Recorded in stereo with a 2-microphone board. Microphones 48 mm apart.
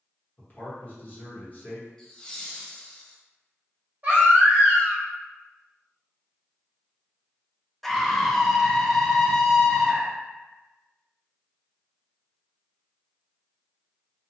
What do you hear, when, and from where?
0.4 s a man speaking: 35° left (ahead or behind), 1.1 m
2.0 s laughter: 10° left (ahead or behind), 0.7 m
4.0 s a baby crying: 30° right (ahead or behind), 1.4 m
7.8 s a scream: centre (ahead or behind), 0.5 m